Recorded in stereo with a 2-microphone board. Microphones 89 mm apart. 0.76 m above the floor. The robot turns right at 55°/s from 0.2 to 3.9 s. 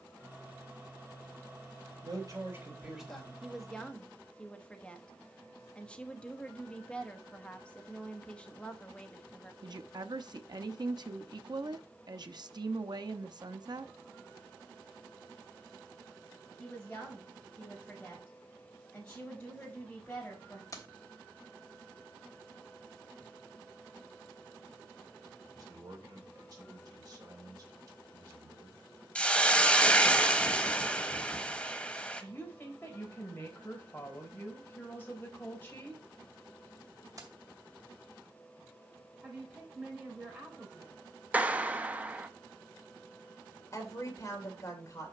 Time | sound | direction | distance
2.0 | a man speaking | 60° right | 3 m
3.4 | a woman speaking | 5° right (ahead or behind) | 1.1 m
9.6 | a woman speaking | 50° right (ahead or behind) | 0.7 m
16.6 | a woman speaking | 10° left (ahead or behind) | 5 m
20.7 | keys jangling | 40° left (ahead or behind) | 1.3 m
25.5 | a man speaking | 45° right (ahead or behind) | 2.5 m
29.1 | a hiss | 15° left (ahead or behind) | 1.1 m
32.2 | a woman speaking | 20° left (ahead or behind) | 3.5 m
37.2 | keys jangling | 45° right (ahead or behind) | 1.9 m
39.2 | a woman speaking | 15° right (ahead or behind) | 4 m
41.3 | a clap | 15° right (ahead or behind) | 0.6 m
43.7 | a woman speaking | 35° left (ahead or behind) | 3 m